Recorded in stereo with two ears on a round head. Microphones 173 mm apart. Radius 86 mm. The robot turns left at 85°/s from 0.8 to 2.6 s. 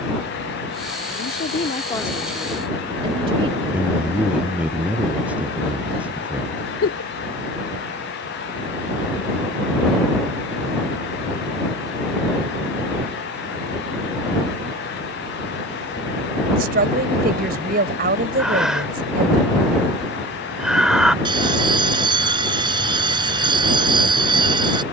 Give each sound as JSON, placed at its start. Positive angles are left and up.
{"t": 1.1, "sound": "a woman speaking", "azimuth_deg": 90}
{"t": 3.7, "sound": "a man speaking", "side_deg": -5}
{"t": 6.8, "sound": "a giggle", "side_deg": 75}
{"t": 16.6, "sound": "a woman speaking", "side_deg": -50}
{"t": 18.4, "sound": "breathing", "side_deg": -5}
{"t": 21.2, "sound": "a bell", "side_deg": -25}